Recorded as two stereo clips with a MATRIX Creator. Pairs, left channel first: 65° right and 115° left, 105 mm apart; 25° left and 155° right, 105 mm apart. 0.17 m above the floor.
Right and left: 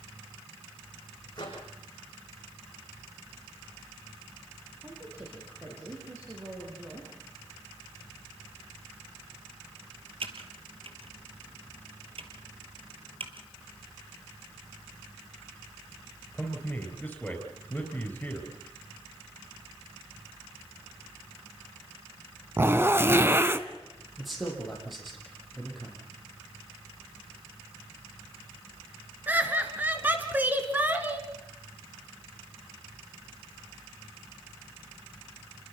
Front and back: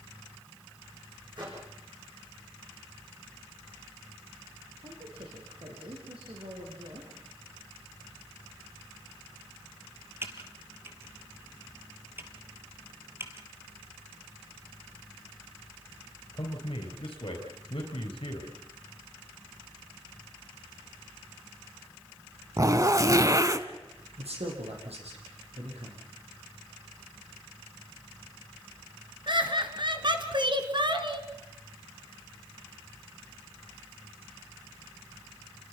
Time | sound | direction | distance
1.4 | a microwave | 115° right | 8 m
4.8 | a woman speaking | 175° left | 6 m
10.2 | typing on a keyboard | 135° left | 1.9 m
16.3 | a man speaking | 5° left | 3.5 m
22.6 | a zipper | 165° left | 0.7 m
24.2 | a man speaking | 160° right | 5.5 m
29.3 | laughter | straight behind | 2.5 m